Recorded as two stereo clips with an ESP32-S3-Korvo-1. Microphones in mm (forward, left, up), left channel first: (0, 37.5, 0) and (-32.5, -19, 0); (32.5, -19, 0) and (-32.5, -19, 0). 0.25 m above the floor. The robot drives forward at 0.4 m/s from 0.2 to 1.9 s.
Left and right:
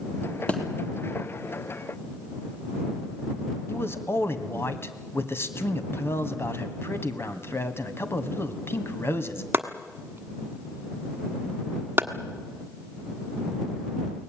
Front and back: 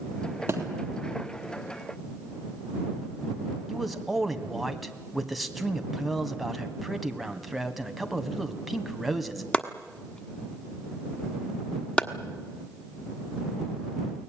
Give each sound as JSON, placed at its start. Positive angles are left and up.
{"t": 0.5, "sound": "a thud", "azimuth_deg": 130, "distance_m": 2.5}
{"t": 3.7, "sound": "a man speaking", "azimuth_deg": 90, "distance_m": 1.7}
{"t": 9.5, "sound": "chopping", "azimuth_deg": -70, "distance_m": 1.3}